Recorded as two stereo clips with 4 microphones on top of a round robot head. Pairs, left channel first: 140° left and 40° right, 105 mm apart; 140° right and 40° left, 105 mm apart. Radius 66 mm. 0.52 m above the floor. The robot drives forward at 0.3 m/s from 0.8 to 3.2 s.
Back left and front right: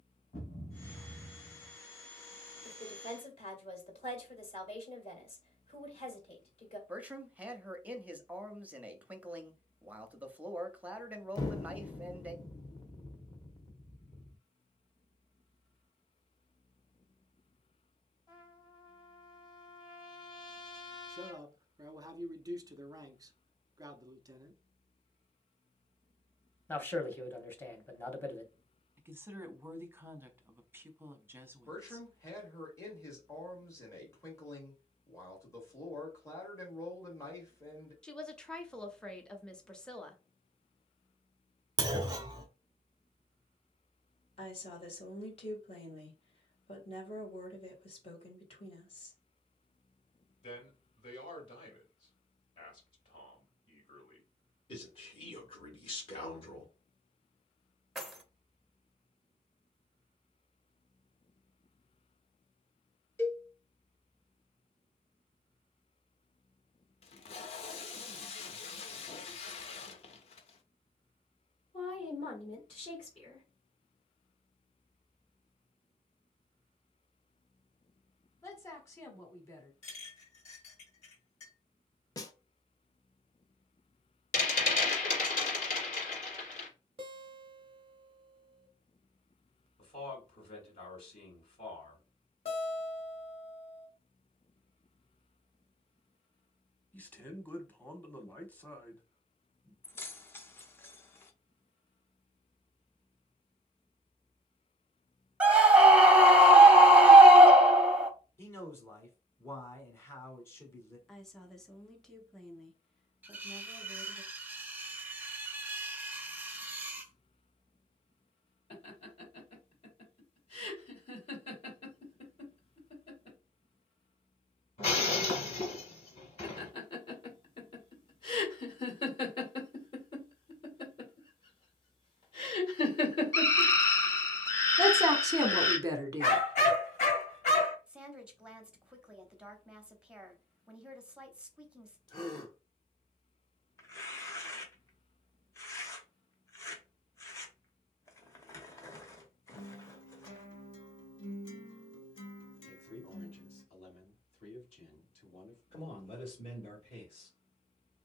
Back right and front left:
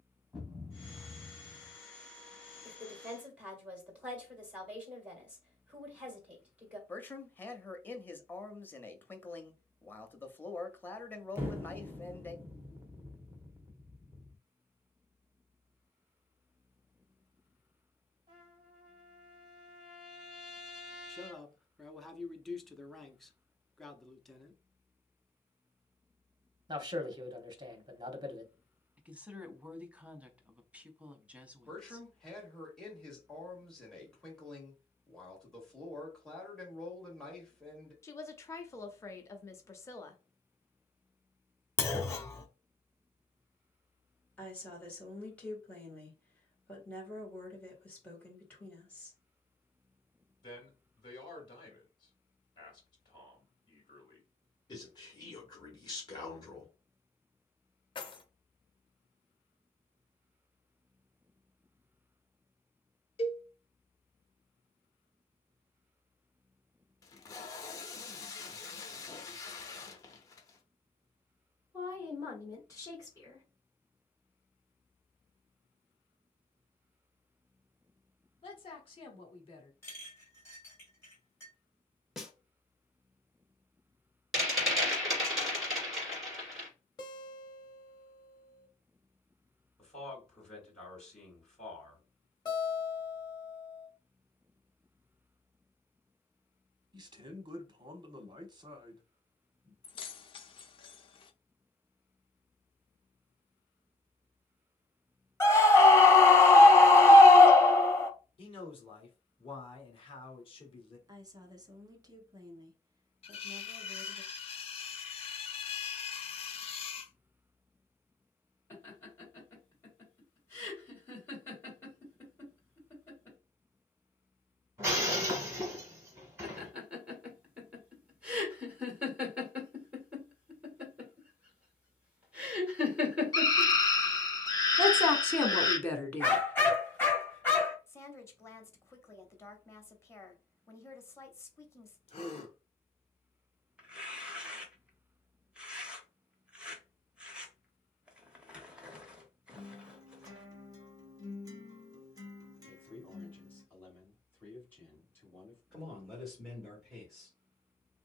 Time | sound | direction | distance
0.3 | a thud | 130° left | 1.9 m
2.6 | a woman speaking | 115° left | 1.7 m
6.9 | a man speaking | 100° right | 0.6 m
11.3 | an explosion | 100° left | 0.8 m
18.3 | a trumpet | 90° left | 1.4 m
21.1 | a man speaking | 55° right | 0.7 m
26.7 | a man speaking | 75° left | 0.9 m
29.0 | a woman speaking | 15° right | 0.6 m
31.7 | a man speaking | 140° left | 1.4 m
38.0 | a woman speaking | 150° right | 0.6 m
41.8 | a clunk | 80° right | 0.8 m
44.4 | a woman speaking | 145° left | 2.0 m
50.4 | a man speaking | 175° left | 2.5 m
54.7 | a man speaking | 170° left | 1.7 m
58.0 | keys jangling | 130° right | 0.9 m
63.2 | a cowbell | 155° right | 0.6 m
67.0 | tape being pulled | 160° left | 0.7 m
71.7 | a woman speaking | 165° left | 2.5 m
78.4 | a woman speaking | 160° right | 1.5 m
79.8 | a clink | 155° left | 2.5 m
82.2 | a snare drum | 125° left | 0.9 m
84.3 | a rattle | 125° left | 1.8 m
87.0 | a guitar | 85° right | 0.5 m
89.8 | a man speaking | 135° left | 3 m
92.5 | a guitar | 170° left | 1.7 m
96.9 | a man speaking | 70° left | 1.0 m
99.8 | keys jangling | 155° right | 0.6 m
105.4 | a scream | 110° right | 0.9 m
108.4 | a man speaking | 160° right | 1.5 m
111.1 | a woman speaking | 60° left | 0.9 m
113.2 | cutlery clinking | 115° right | 0.7 m
118.7 | laughter | 150° left | 2.5 m
124.8 | breaking glass | 110° left | 1.7 m
126.4 | laughter | 115° left | 1.8 m
133.3 | a scream | 170° right | 0.9 m
134.8 | a woman speaking | 80° right | 0.9 m
136.2 | a dog barking | 145° left | 1.1 m
137.9 | a woman speaking | 110° right | 0.9 m
142.1 | a gasp | 170° right | 1.0 m
143.8 | tearing paper | 110° left | 1.0 m
149.6 | a guitar | 100° left | 1.2 m
152.6 | a man speaking | 150° left | 2 m
155.7 | a man speaking | 130° left | 1.9 m